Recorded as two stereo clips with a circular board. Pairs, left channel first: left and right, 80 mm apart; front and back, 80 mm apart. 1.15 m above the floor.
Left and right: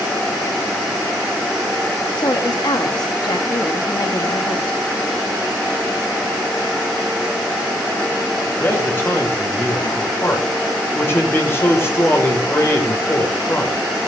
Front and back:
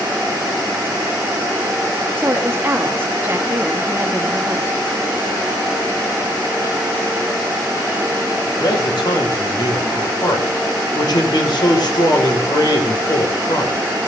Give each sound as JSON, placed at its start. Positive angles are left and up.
{"t": 2.2, "sound": "a woman speaking", "azimuth_deg": 120, "distance_m": 1.9}
{"t": 8.6, "sound": "a man speaking", "azimuth_deg": 30, "distance_m": 4.5}